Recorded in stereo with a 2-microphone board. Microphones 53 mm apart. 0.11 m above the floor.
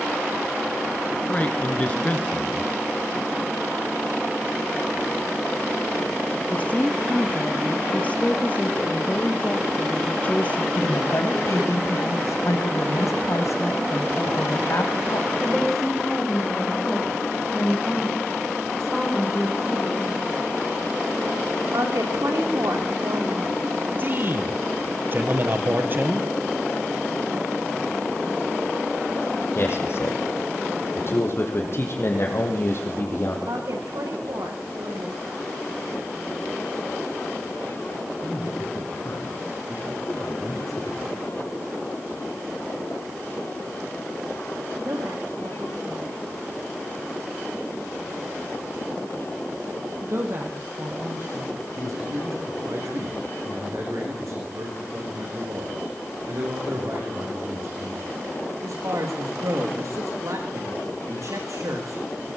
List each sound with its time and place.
1.3 s a man speaking: 25° left (ahead or behind), 1.7 m
6.4 s a woman speaking: 25° left (ahead or behind), 2.5 m
10.8 s a woman speaking: 65° left (ahead or behind), 7 m
15.4 s a woman speaking: centre (ahead or behind), 9.5 m
21.7 s a woman speaking: 75° right (ahead or behind), 7.5 m
24.0 s a man speaking: 40° right (ahead or behind), 3 m
29.6 s a man speaking: 50° left (ahead or behind), 5 m
33.5 s a woman speaking: 80° right, 7.5 m
38.2 s a man speaking: 75° left (ahead or behind), 8 m
44.8 s a woman speaking: 60° right (ahead or behind), 4.5 m
50.0 s a woman speaking: 50° right (ahead or behind), 4.5 m
51.8 s a man speaking: 65° right (ahead or behind), 7.5 m
58.6 s a man speaking: 75° right (ahead or behind), 7.5 m